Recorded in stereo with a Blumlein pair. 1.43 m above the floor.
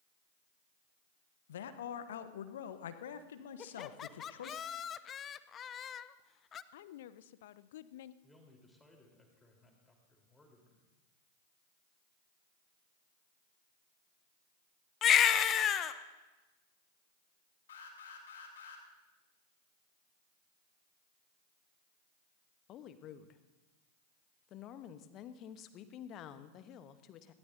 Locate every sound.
1.5 s a man speaking: 60° left, 0.9 m
3.6 s laughter: 25° left, 0.7 m
6.7 s a woman speaking: 55° left, 0.5 m
8.2 s a man speaking: 5° left, 4 m
15.0 s a baby crying: 30° left, 0.8 m
17.7 s an alarm: 60° left, 4 m
22.7 s a woman speaking: 35° left, 1.1 m